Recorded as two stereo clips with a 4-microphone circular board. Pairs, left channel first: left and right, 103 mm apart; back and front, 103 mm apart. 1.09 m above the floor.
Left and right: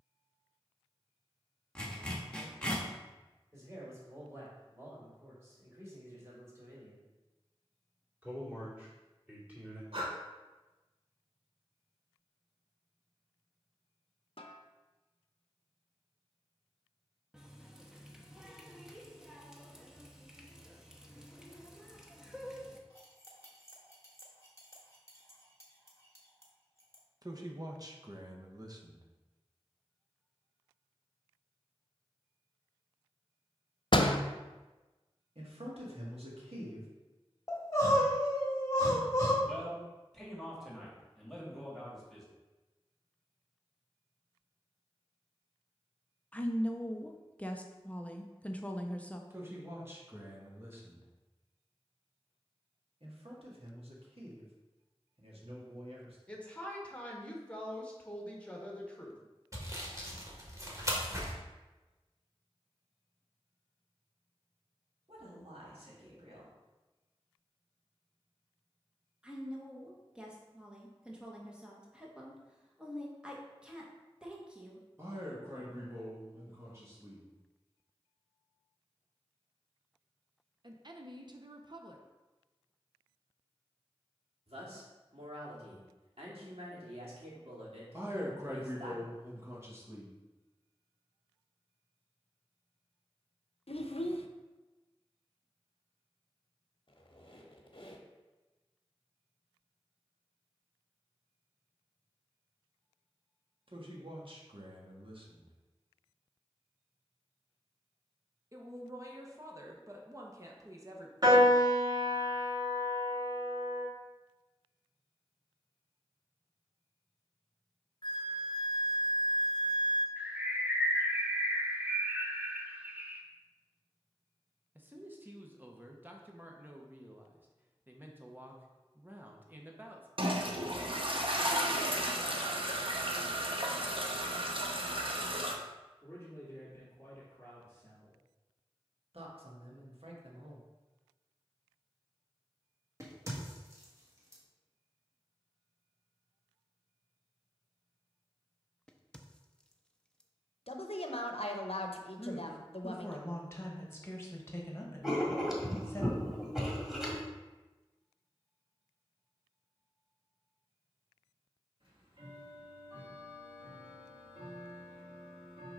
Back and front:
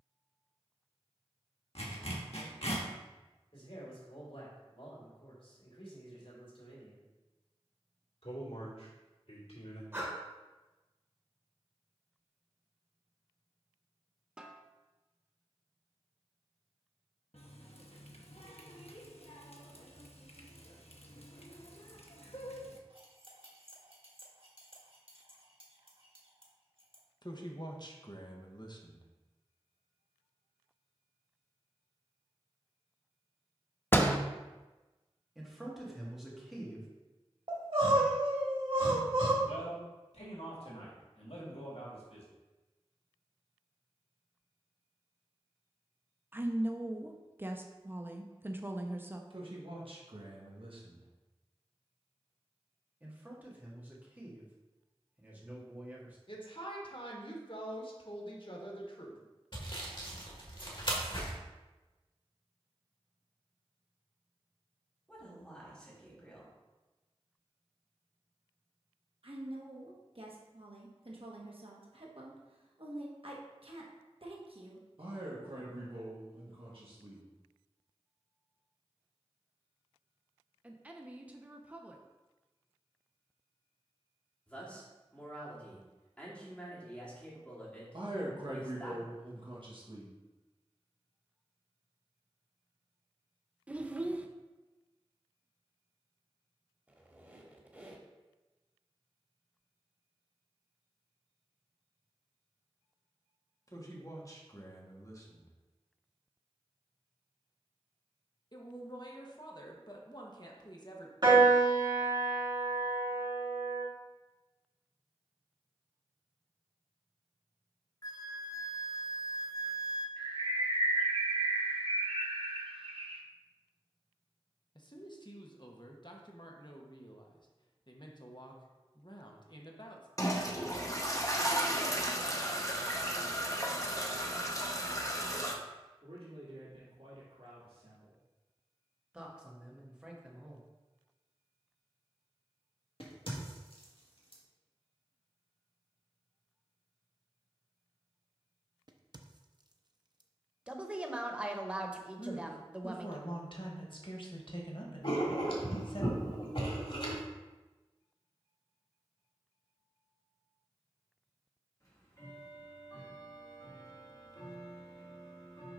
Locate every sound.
1.8 s a zipper: 170° left, 1.2 m
3.5 s a man speaking: 155° right, 2.5 m
8.2 s a man speaking: 165° right, 2.5 m
9.9 s breathing: 65° right, 1.9 m
14.4 s a snare drum: 80° left, 0.7 m
17.3 s a running tap: 175° right, 0.8 m
22.9 s cutlery clinking: 30° left, 1.4 m
27.2 s a man speaking: 140° right, 0.9 m
33.9 s a door slam: 115° left, 0.6 m
35.4 s a man speaking: 85° right, 1.9 m
37.5 s crying: 30° left, 1.3 m
39.5 s a man speaking: 175° left, 2 m
46.3 s a woman speaking: 35° left, 0.5 m
49.3 s a man speaking: 25° right, 1.6 m
53.0 s a man speaking: 75° right, 1.7 m
56.3 s a woman speaking: 165° left, 1.2 m
59.5 s sawing: 145° right, 1.5 m
65.1 s a woman speaking: 95° right, 2.5 m
69.2 s a woman speaking: 10° right, 1.4 m
75.0 s a man speaking: 30° right, 1.5 m
80.6 s a woman speaking: 70° right, 0.6 m
84.5 s a man speaking: 100° right, 2.5 m
87.9 s a man speaking: 30° right, 1.7 m
93.7 s a child speaking: 80° left, 0.7 m
96.9 s a squeak: 70° left, 0.9 m
103.7 s a man speaking: 125° right, 1.4 m
108.5 s a woman speaking: 145° right, 1.1 m
111.2 s a piano: 45° right, 1.5 m
118.0 s a flute: 125° left, 0.6 m
120.2 s a bird: 20° right, 0.7 m
124.8 s a man speaking: 155° right, 0.9 m
130.2 s a toilet flushing: 120° right, 0.8 m
136.0 s a man speaking: 25° left, 2.5 m
139.1 s a man speaking: 80° right, 1.4 m
143.0 s a crack: 150° right, 1.6 m
148.9 s a crack: 10° left, 0.5 m
150.7 s a woman speaking: 80° left, 0.8 m
152.2 s a woman speaking: 150° left, 1.2 m
155.0 s writing: 175° right, 1.5 m
161.8 s ticking: 125° right, 1.9 m